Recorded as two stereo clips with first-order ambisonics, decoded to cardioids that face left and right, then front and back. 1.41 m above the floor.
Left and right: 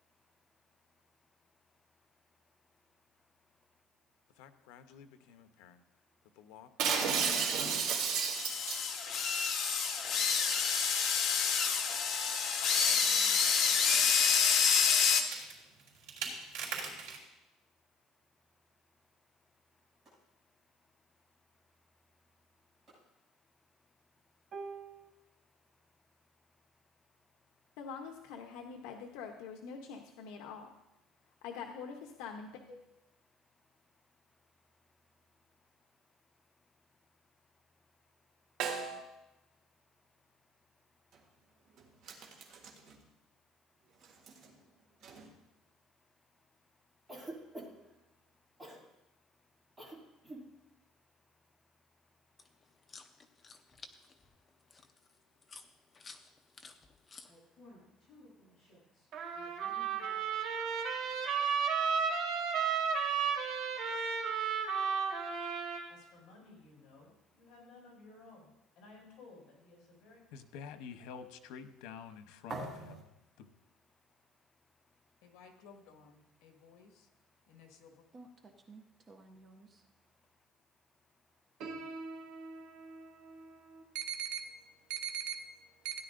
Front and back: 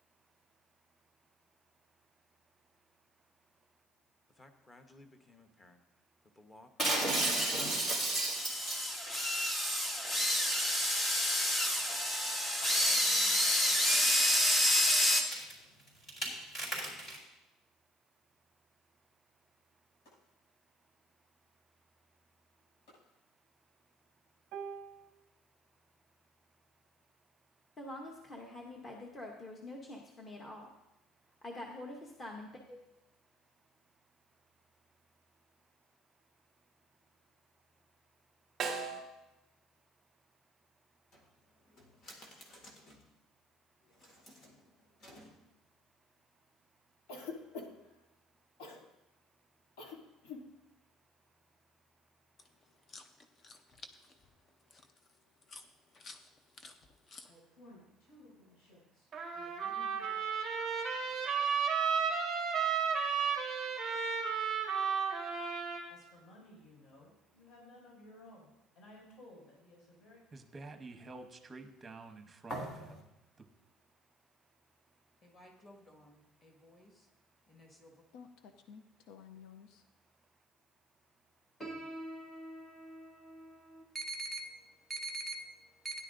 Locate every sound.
4.3 s a man speaking: 80° left, 0.8 m
6.8 s breaking glass: 75° right, 3 m
8.3 s a drill: 65° left, 1.1 m
15.3 s a crack: 70° right, 4 m
20.1 s chopping: 20° right, 7 m
24.5 s a piano: 145° right, 1.0 m
27.8 s a woman speaking: 70° left, 0.8 m
32.7 s a cowbell: 70° left, 3.5 m
38.6 s a snare drum: 115° right, 1.9 m
41.1 s a cupboard door: 55° right, 1.8 m
47.1 s a cough: 15° right, 2.5 m
52.4 s chewing: 35° left, 0.6 m
57.2 s a woman speaking: 20° left, 6.5 m
59.1 s a trumpet: 110° right, 2.0 m
65.9 s a woman speaking: 40° left, 6 m
70.3 s a man speaking: 105° left, 0.8 m
72.5 s a thud: 50° right, 1.8 m
75.2 s a woman speaking: 65° left, 1.7 m
78.1 s a woman speaking: 25° right, 0.6 m
81.6 s a piano: 70° right, 1.5 m
84.0 s an alarm: 100° right, 0.8 m